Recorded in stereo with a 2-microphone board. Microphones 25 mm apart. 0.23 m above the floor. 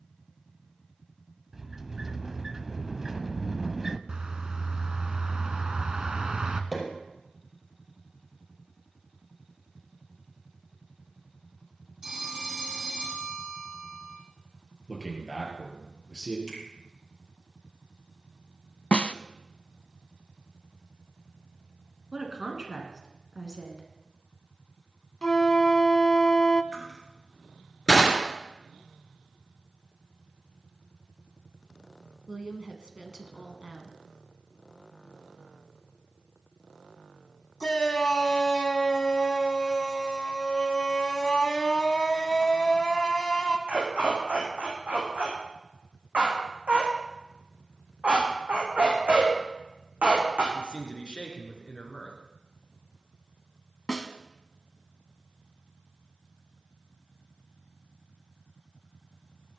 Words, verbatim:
Looking backward, we see it. What a contrast, I said. William had spent it all out. He seemed to be shaken with inner mirth.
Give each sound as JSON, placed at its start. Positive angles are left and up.
{"t": 1.5, "sound": "a sliding door", "side_deg": -15, "distance_m": 0.6}
{"t": 4.1, "sound": "a bird", "side_deg": -35, "distance_m": 1.0}
{"t": 6.7, "sound": "a pop", "side_deg": -10, "distance_m": 5.0}
{"t": 12.0, "sound": "a phone ringing", "side_deg": -20, "distance_m": 6.5}
{"t": 14.9, "sound": "a man speaking", "side_deg": 0, "distance_m": 5.0}
{"t": 16.5, "sound": "a finger snap", "side_deg": 20, "distance_m": 5.5}
{"t": 18.9, "sound": "a snare drum", "side_deg": 55, "distance_m": 0.5}
{"t": 22.1, "sound": "a woman speaking", "side_deg": -30, "distance_m": 3.0}
{"t": 25.2, "sound": "a flute", "side_deg": 30, "distance_m": 0.5}
{"t": 26.7, "sound": "crushing", "side_deg": 10, "distance_m": 4.5}
{"t": 32.3, "sound": "a woman speaking", "side_deg": -40, "distance_m": 2.0}
{"t": 37.6, "sound": "a shout", "side_deg": 35, "distance_m": 1.7}
{"t": 43.7, "sound": "a dog barking", "side_deg": -70, "distance_m": 4.0}
{"t": 50.5, "sound": "a man speaking", "side_deg": 40, "distance_m": 3.5}
{"t": 53.9, "sound": "a snare drum", "side_deg": 25, "distance_m": 1.2}